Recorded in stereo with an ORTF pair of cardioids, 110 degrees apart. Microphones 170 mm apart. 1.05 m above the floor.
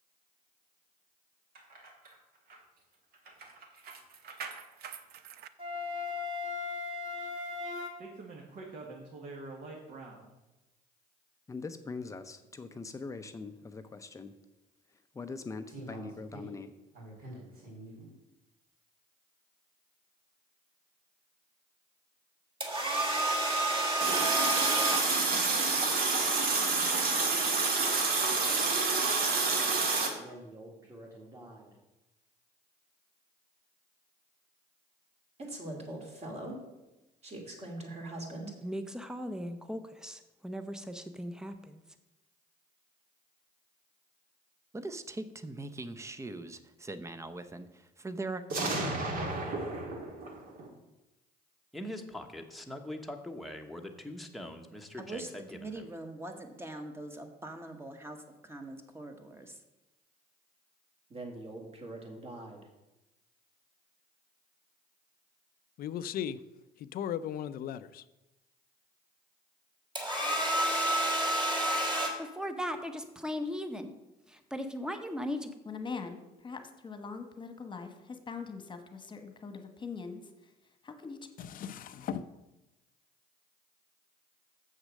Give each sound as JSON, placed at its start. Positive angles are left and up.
{"t": 1.6, "sound": "keys jangling", "azimuth_deg": -60, "distance_m": 3.0}
{"t": 5.6, "sound": "a flute", "azimuth_deg": -30, "distance_m": 2.0}
{"t": 8.0, "sound": "a man speaking", "azimuth_deg": -55, "distance_m": 1.6}
{"t": 11.5, "sound": "a man speaking", "azimuth_deg": 20, "distance_m": 0.5}
{"t": 15.7, "sound": "a man speaking", "azimuth_deg": -65, "distance_m": 4.0}
{"t": 22.6, "sound": "a hair dryer", "azimuth_deg": -30, "distance_m": 1.9}
{"t": 24.0, "sound": "a running tap", "azimuth_deg": -60, "distance_m": 1.8}
{"t": 30.2, "sound": "a man speaking", "azimuth_deg": -20, "distance_m": 1.9}
{"t": 35.4, "sound": "a woman speaking", "azimuth_deg": -40, "distance_m": 2.5}
{"t": 38.6, "sound": "a woman speaking", "azimuth_deg": -5, "distance_m": 0.6}
{"t": 44.7, "sound": "a man speaking", "azimuth_deg": -15, "distance_m": 0.7}
{"t": 48.5, "sound": "an explosion", "azimuth_deg": -55, "distance_m": 1.9}
{"t": 51.7, "sound": "a man speaking", "azimuth_deg": 0, "distance_m": 1.0}
{"t": 55.0, "sound": "a woman speaking", "azimuth_deg": -15, "distance_m": 1.3}
{"t": 61.1, "sound": "a man speaking", "azimuth_deg": -40, "distance_m": 2.0}
{"t": 65.8, "sound": "a man speaking", "azimuth_deg": 60, "distance_m": 0.5}
{"t": 70.0, "sound": "a hair dryer", "azimuth_deg": -25, "distance_m": 3.0}
{"t": 72.2, "sound": "a woman speaking", "azimuth_deg": -5, "distance_m": 1.0}
{"t": 75.7, "sound": "a woman speaking", "azimuth_deg": 25, "distance_m": 1.2}
{"t": 81.4, "sound": "a drawer", "azimuth_deg": 55, "distance_m": 0.5}